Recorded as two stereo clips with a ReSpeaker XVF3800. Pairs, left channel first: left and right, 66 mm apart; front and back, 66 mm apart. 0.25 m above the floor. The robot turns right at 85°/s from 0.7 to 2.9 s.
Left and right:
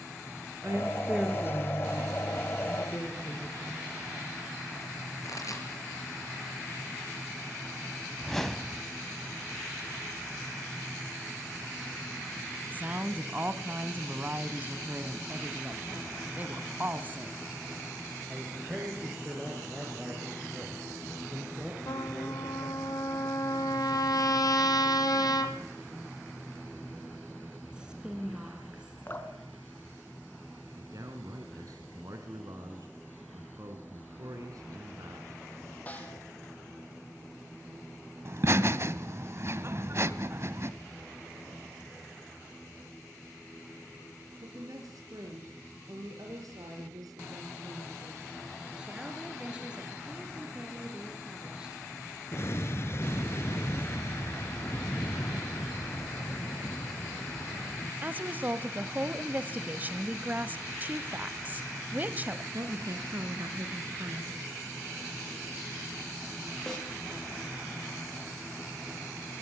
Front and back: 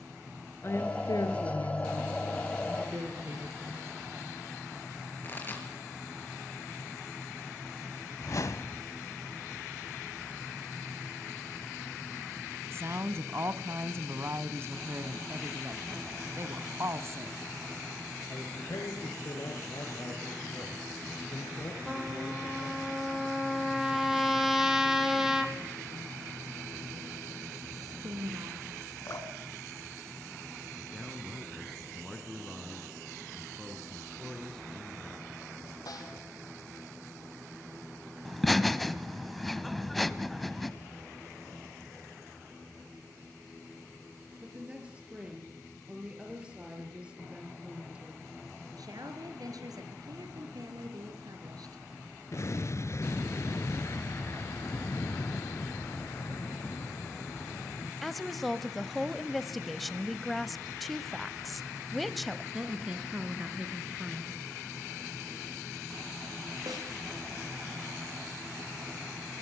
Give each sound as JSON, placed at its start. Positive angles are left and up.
{"t": 0.6, "sound": "a woman speaking", "azimuth_deg": -50, "distance_m": 4.0}
{"t": 5.2, "sound": "a pop", "azimuth_deg": 60, "distance_m": 5.5}
{"t": 8.2, "sound": "a whoosh", "azimuth_deg": 5, "distance_m": 0.6}
{"t": 12.7, "sound": "a woman speaking", "azimuth_deg": -145, "distance_m": 1.6}
{"t": 18.3, "sound": "a man speaking", "azimuth_deg": -25, "distance_m": 5.0}
{"t": 21.9, "sound": "a trumpet", "azimuth_deg": 100, "distance_m": 2.5}
{"t": 27.7, "sound": "a woman speaking", "azimuth_deg": -165, "distance_m": 3.0}
{"t": 29.1, "sound": "dripping", "azimuth_deg": 40, "distance_m": 3.5}
{"t": 30.8, "sound": "a man speaking", "azimuth_deg": -85, "distance_m": 2.5}
{"t": 35.9, "sound": "a snare drum", "azimuth_deg": 25, "distance_m": 5.5}
{"t": 38.2, "sound": "laughter", "azimuth_deg": -85, "distance_m": 1.3}
{"t": 44.4, "sound": "a woman speaking", "azimuth_deg": -105, "distance_m": 6.0}
{"t": 48.8, "sound": "a woman speaking", "azimuth_deg": -165, "distance_m": 4.5}
{"t": 52.3, "sound": "an explosion", "azimuth_deg": 45, "distance_m": 0.7}
{"t": 58.0, "sound": "a woman speaking", "azimuth_deg": -85, "distance_m": 1.0}
{"t": 62.5, "sound": "a woman speaking", "azimuth_deg": -105, "distance_m": 3.0}
{"t": 66.7, "sound": "a snare drum", "azimuth_deg": 170, "distance_m": 9.5}